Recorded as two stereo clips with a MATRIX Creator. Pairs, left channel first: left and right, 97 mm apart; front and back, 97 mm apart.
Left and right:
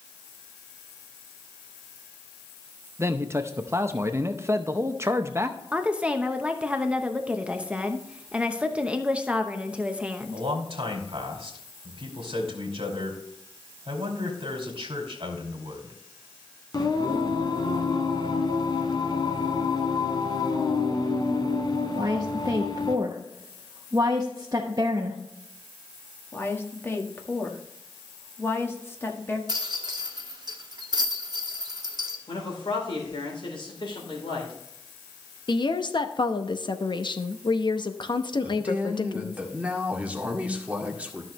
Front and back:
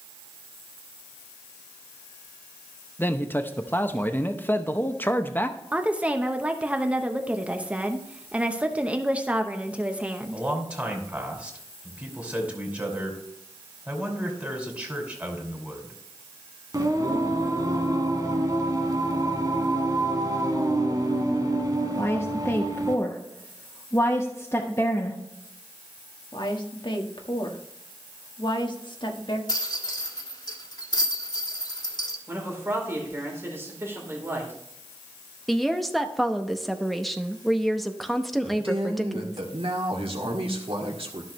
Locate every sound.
3.0 s a man speaking: 55° right, 0.6 m
5.7 s a woman speaking: 135° right, 0.9 m
10.3 s a man speaking: 115° right, 2 m
16.7 s singing: 130° left, 1.6 m
22.0 s a woman speaking: 55° right, 0.9 m
26.3 s a woman speaking: 25° left, 1.5 m
29.5 s a rattle: 45° right, 1.2 m
32.3 s a man speaking: 115° left, 3.5 m
35.5 s a woman speaking: 90° left, 0.7 m
38.4 s a man speaking: 165° right, 1.6 m